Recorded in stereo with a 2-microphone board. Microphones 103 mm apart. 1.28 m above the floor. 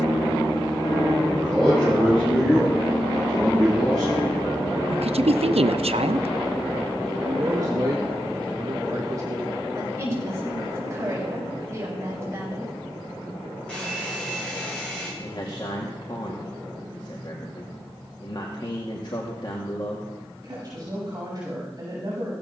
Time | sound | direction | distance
1.3 | a man speaking | 5° left (ahead or behind) | 9.5 m
4.9 | a woman speaking | 80° right | 0.7 m
7.2 | a man speaking | 35° right (ahead or behind) | 1.7 m
9.8 | a woman speaking | 25° right (ahead or behind) | 8 m
13.7 | a hair dryer | 10° left (ahead or behind) | 9.5 m
15.2 | a man speaking | 45° left (ahead or behind) | 2 m
20.4 | a woman speaking | 35° right (ahead or behind) | 7 m